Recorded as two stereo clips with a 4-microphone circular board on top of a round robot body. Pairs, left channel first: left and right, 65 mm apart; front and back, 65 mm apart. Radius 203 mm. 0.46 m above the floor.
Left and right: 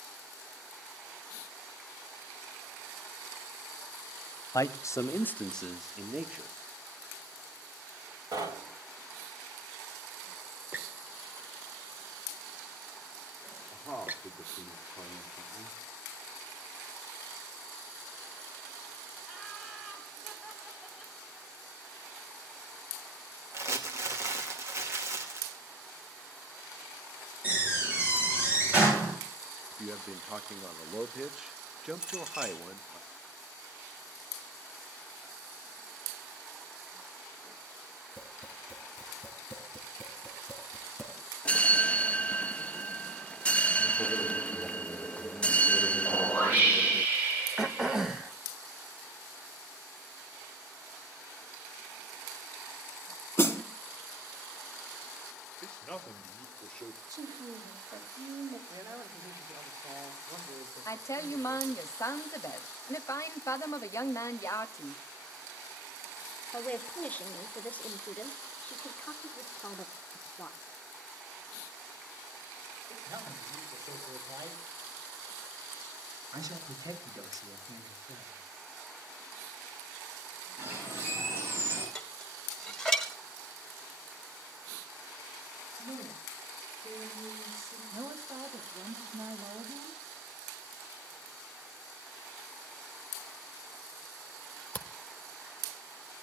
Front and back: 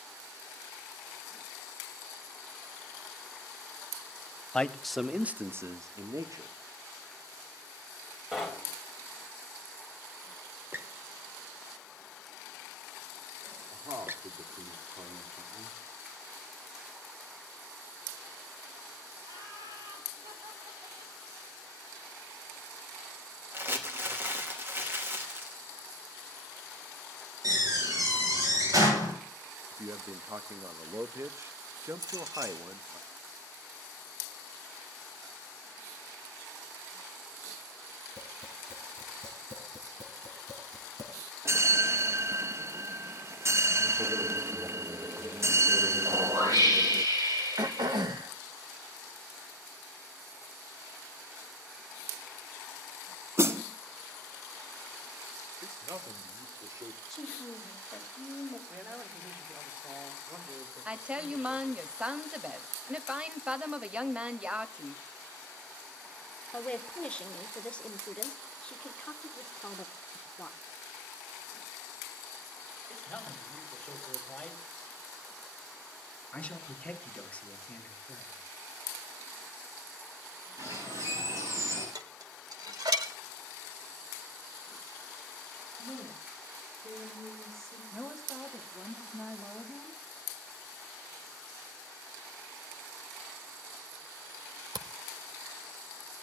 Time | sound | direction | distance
4.5 | a man speaking | 75° left | 1.1 m
8.3 | knocking | 100° right | 3.5 m
10.7 | a squeak | 140° right | 1.0 m
13.7 | a man speaking | straight behind | 1.8 m
19.2 | laughter | 170° right | 6 m
23.5 | crumpling | 130° right | 2.5 m
27.4 | a door slam | 155° right | 8.5 m
29.7 | a man speaking | 170° right | 0.8 m
32.0 | a clink | 165° right | 3.5 m
38.2 | tapping | 170° left | 3.5 m
41.5 | a bell | 155° left | 0.7 m
46.0 | a whoosh | 155° right | 6.5 m
47.6 | throat clearing | 175° right | 0.7 m
53.4 | a snare drum | 140° left | 1.6 m
55.6 | a man speaking | 160° left | 1.6 m
57.1 | a woman speaking | 85° right | 3 m
58.7 | a man speaking | 120° right | 2.5 m
60.9 | a woman speaking | 110° left | 1.1 m
66.5 | a woman speaking | 55° left | 1.3 m
72.9 | a man speaking | 85° right | 4 m
76.3 | a man speaking | 70° right | 4 m
80.6 | a bird | 145° right | 9 m
82.0 | dishes clattering | 170° left | 2 m
85.8 | a woman speaking | 135° right | 8 m
87.9 | a woman speaking | 95° right | 1.8 m
94.8 | a camera shutter | 155° left | 0.7 m